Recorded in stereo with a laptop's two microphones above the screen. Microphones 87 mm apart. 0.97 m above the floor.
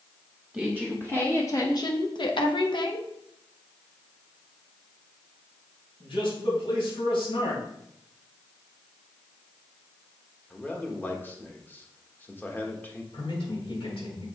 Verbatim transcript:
Did you pay attention to everything? Just the place for a snark. I rather like snakes, since I had a chance. Permit me, he continued,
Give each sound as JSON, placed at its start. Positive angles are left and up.
{"t": 0.5, "sound": "a woman speaking", "side_deg": 10, "distance_m": 1.4}
{"t": 6.0, "sound": "a man speaking", "side_deg": 85, "distance_m": 5.0}
{"t": 10.5, "sound": "a man speaking", "side_deg": 20, "distance_m": 1.3}
{"t": 13.1, "sound": "a man speaking", "side_deg": 75, "distance_m": 4.5}